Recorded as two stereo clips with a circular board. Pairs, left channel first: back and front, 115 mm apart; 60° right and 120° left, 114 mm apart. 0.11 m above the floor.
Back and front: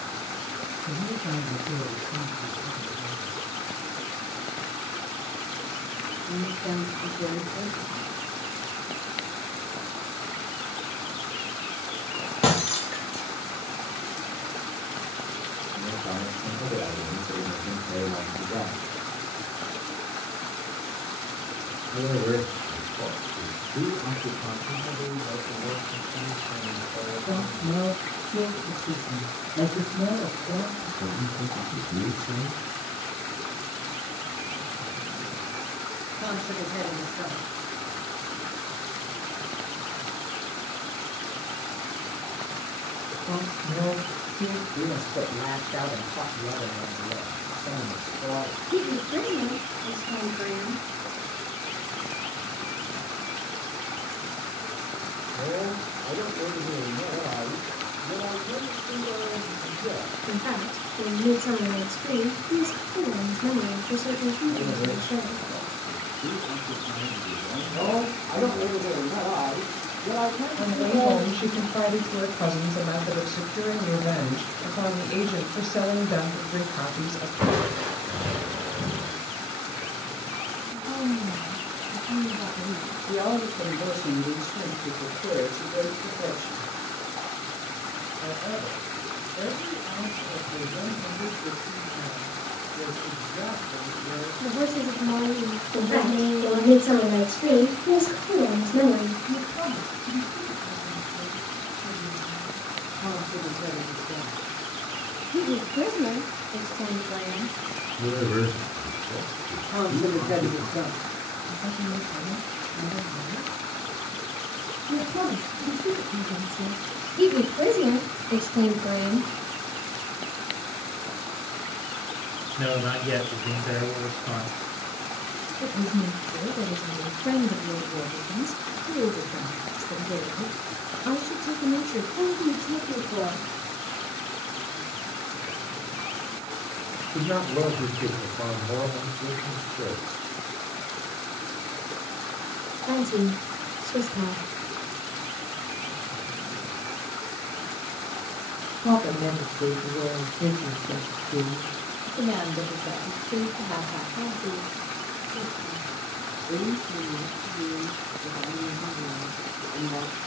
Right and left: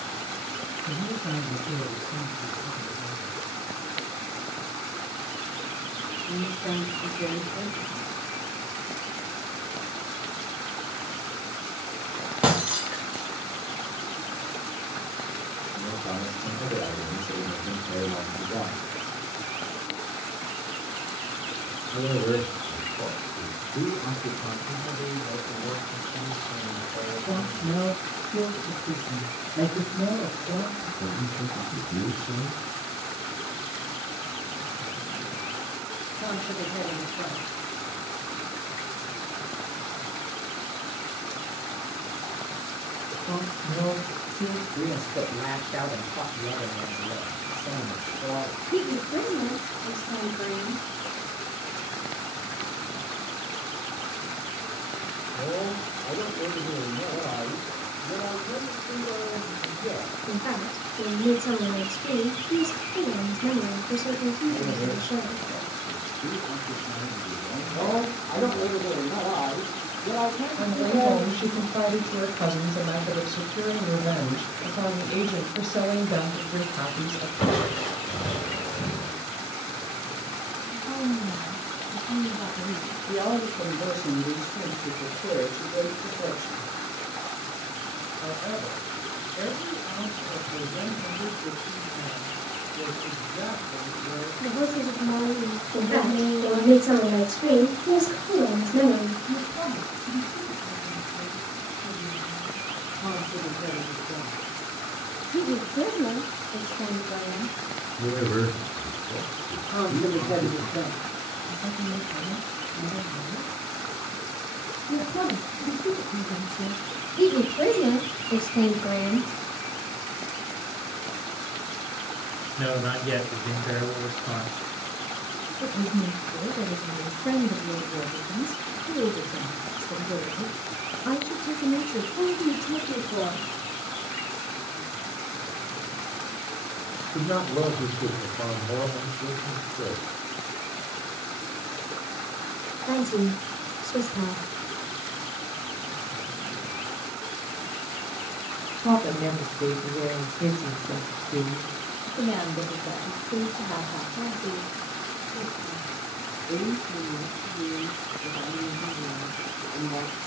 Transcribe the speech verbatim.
However, do occupy properties like the work of sunshine or smell feels persistent, like the smell of corn. So you think it's a good smell? Tom shook his head in distrust. Tom smells feels Green's foot lashed out and caught the other man's lip. Sam was sprawling. Keep your finger, exclaimed Green. Oh, I don't want to hear no eyes, but I tend to think of yes. In fact, in Midsummer Night's Dream, he was clear in his memory for certain features of the show. Too occupied with his own. No, I don't want to hear no eyes, but I tend to On the way home, she confided to her cousins a method of securing revenge upon the agent for selling them the free copies of Oh no, you're telling me about Louis. The art of conversing leads friendship or prayer to great perfection. However, every ounce of the one hundred fifty lamb was exactly where... The horses of Marlene. In fact, in Midsummer Night's Dream, he was clear in his memory. You promised to be dutiful to the king, said Louisiana. Tom shook his head in distrust. Keep your prisoner, exclaimed Graham. However, Tom shook his head in disgust. Is that the new title? Madame Louise? You have promised to be dutiful to monsieur. Keep me prisoner, exclaimed Graham. No, not yet. You think Bear will respond? It was natural that as an old friend of Lord Warburton's, the older friend perhaps that he owed it, I should take an interest. Whom do you take me for? Would not love his gift a far more unfortunate phrase. nineteen. Swiss pie. Papa never gave away our business secretary. The man with the sentence proved to have half fancied. Swiss pie. Amy came left the room without another word and walked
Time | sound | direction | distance
0.9 | a man speaking | 25° right | 2.0 m
6.3 | a woman speaking | 145° right | 2.5 m
12.4 | breaking glass | 160° right | 1.6 m
15.8 | a man speaking | 110° right | 4.5 m
21.9 | a man speaking | 75° right | 3.5 m
24.7 | a man speaking | 70° right | 4 m
27.1 | a man speaking | 165° right | 1.8 m
31.0 | a man speaking | 30° right | 2 m
36.2 | a man speaking | 90° right | 2 m
43.1 | a man speaking | 95° right | 3 m
44.8 | a man speaking | 145° right | 1.5 m
48.7 | a woman speaking | 70° right | 2 m
55.3 | a man speaking | 40° right | 3 m
60.3 | a woman speaking | 45° right | 1.5 m
64.5 | a man speaking | 125° right | 3.5 m
67.7 | a man speaking | 125° right | 4 m
70.6 | a woman speaking | 150° left | 1.7 m
77.4 | crushing | 75° right | 4 m
80.7 | a woman speaking | 10° left | 1.3 m
83.1 | a woman speaking | 120° right | 2.5 m
88.2 | a woman speaking | 130° right | 1.9 m
94.4 | a woman speaking | 90° right | 3 m
95.7 | a woman speaking | 160° left | 2.5 m
99.3 | a woman speaking | 150° right | 4 m
103.0 | a man speaking | 120° right | 3.5 m
105.3 | a woman speaking | 95° right | 4.5 m
108.0 | a man speaking | 105° right | 1.4 m
109.7 | a man speaking | 110° right | 4.5 m
111.5 | a woman speaking | 135° right | 1.3 m
114.9 | a woman speaking | 15° right | 2.5 m
117.2 | a woman speaking | 20° right | 1.7 m
122.6 | a man speaking | 120° right | 1.6 m
125.6 | a woman speaking | 130° right | 1.6 m
132.1 | a woman speaking | 110° right | 5 m
137.1 | a man speaking | 90° right | 2.5 m
142.9 | a woman speaking | 30° right | 1.4 m
148.8 | a woman speaking | 150° right | 2.5 m
152.1 | a woman speaking | 95° right | 3.5 m
154.2 | a woman speaking | 115° right | 3 m
156.5 | a woman speaking | 120° right | 4 m